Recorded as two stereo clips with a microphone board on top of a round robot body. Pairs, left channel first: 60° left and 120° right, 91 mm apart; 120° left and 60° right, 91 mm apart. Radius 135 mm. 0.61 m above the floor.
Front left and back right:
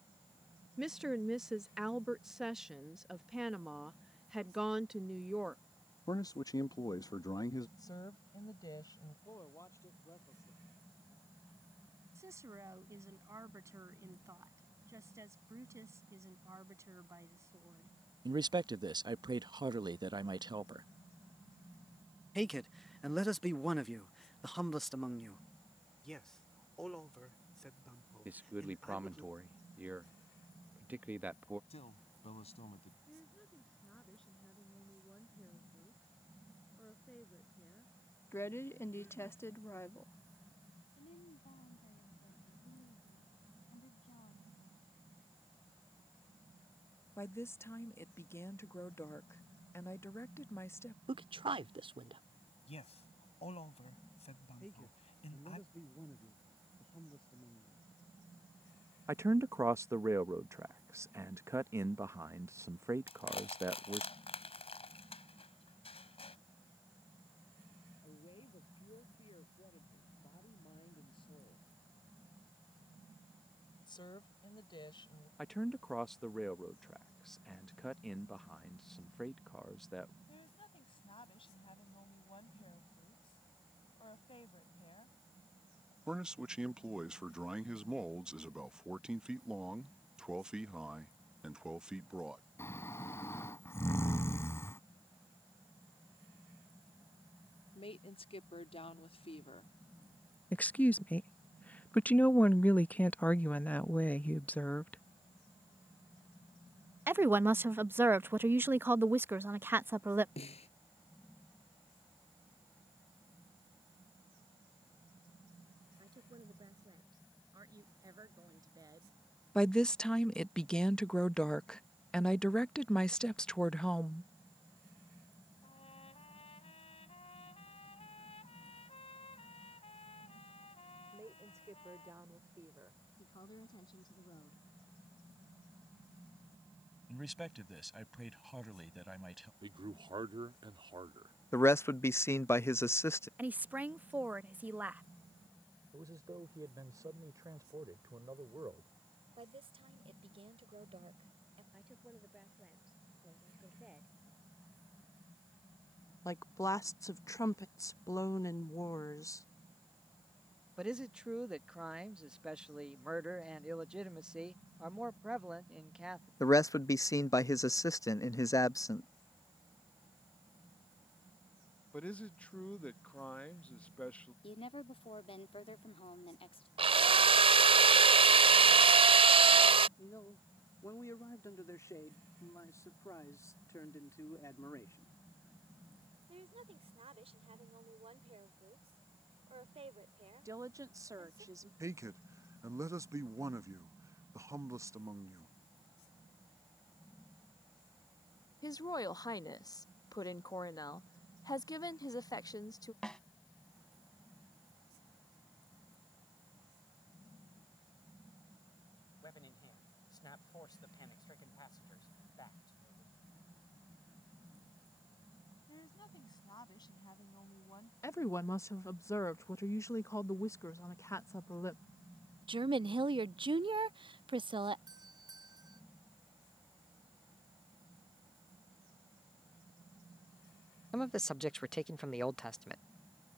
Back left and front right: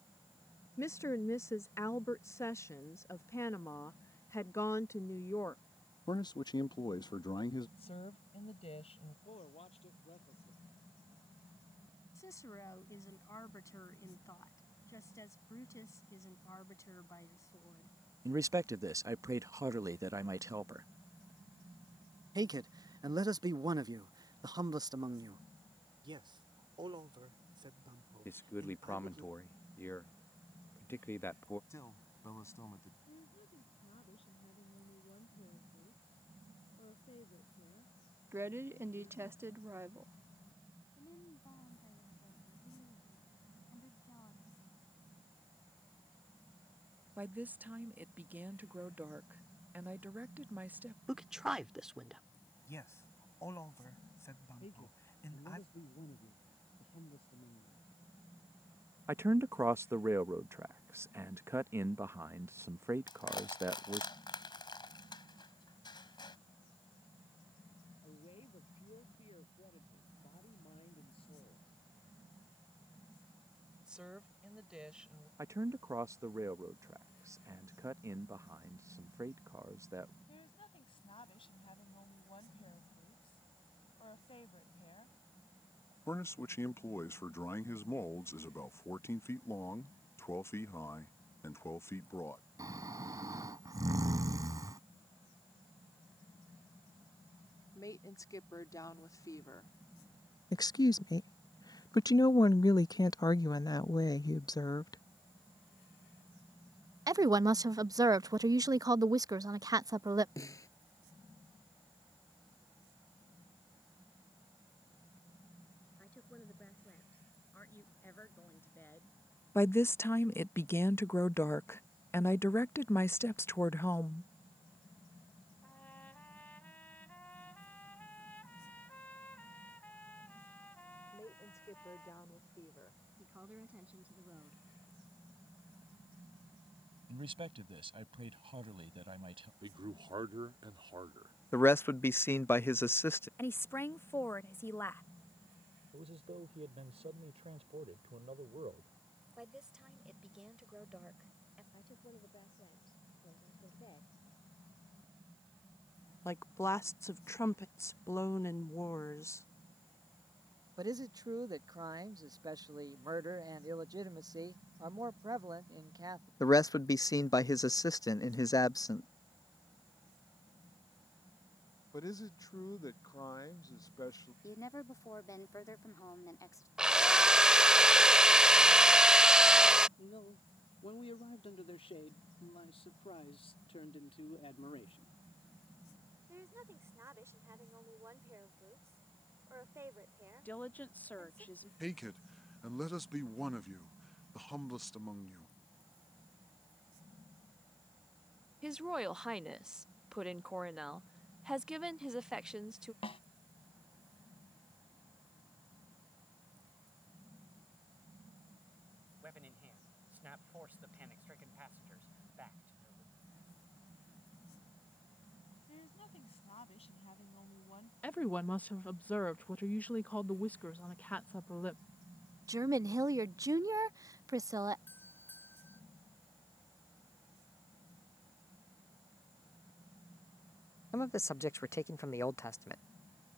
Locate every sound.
0.8 s a woman speaking: 160° left
6.1 s a man speaking: 95° left
7.8 s a woman speaking: 110° left
9.2 s a man speaking: 120° left
12.2 s a woman speaking: straight behind
18.2 s a man speaking: 105° right
22.4 s a man speaking: 25° right
26.0 s a man speaking: 25° right
28.2 s a man speaking: 175° left
31.7 s a man speaking: 55° left
33.1 s a woman speaking: 145° left
38.3 s a woman speaking: straight ahead
41.0 s a woman speaking: 65° left
47.2 s a woman speaking: 5° left
51.1 s a man speaking: 145° right
52.7 s a man speaking: 55° left
54.6 s a man speaking: 140° left
59.1 s a man speaking: 95° right
63.1 s crushing: 80° left
68.0 s a woman speaking: 95° left
73.9 s a woman speaking: 20° left
75.4 s a man speaking: 25° right
80.3 s a woman speaking: 90° left
86.1 s a man speaking: 165° left
92.6 s snoring: 5° right
97.8 s a woman speaking: 65° left
100.5 s a woman speaking: 130° left
107.1 s a woman speaking: 65° right
110.4 s a snare drum: 65° left
116.0 s a woman speaking: 165° right
117.5 s a woman speaking: 175° right
119.5 s a woman speaking: 130° left
125.6 s a trumpet: 45° left
131.1 s a woman speaking: straight behind
133.2 s a woman speaking: 15° left
137.1 s a man speaking: 30° right
139.6 s a man speaking: 90° right
141.5 s a man speaking: 85° left
143.4 s a woman speaking: 175° left
145.9 s a man speaking: 65° right
149.4 s a woman speaking: 145° right
151.7 s a woman speaking: 160° left
156.2 s a woman speaking: 85° left
160.8 s a man speaking: 40° right
166.4 s a man speaking: 95° left
171.9 s a man speaking: 130° left
174.4 s a woman speaking: 65° left
176.8 s a drill: 145° right
180.0 s a man speaking: 120° left
186.3 s a woman speaking: 125° right
190.4 s a woman speaking: 170° right
191.8 s a man speaking: 150° right
198.6 s a woman speaking: 20° left
203.0 s a snare drum: 145° left
209.2 s a man speaking: 10° left
215.7 s a woman speaking: 105° left
218.0 s a woman speaking: 60° left
222.5 s a woman speaking: 110° right
224.9 s a doorbell: 170° right
230.9 s a man speaking: 140° left